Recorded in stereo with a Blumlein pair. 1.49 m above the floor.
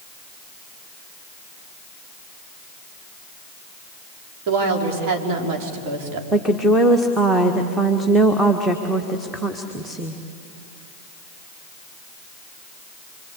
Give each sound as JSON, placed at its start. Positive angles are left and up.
{"t": 4.5, "sound": "a woman speaking", "azimuth_deg": -45, "distance_m": 4.0}
{"t": 6.3, "sound": "a woman speaking", "azimuth_deg": -5, "distance_m": 1.7}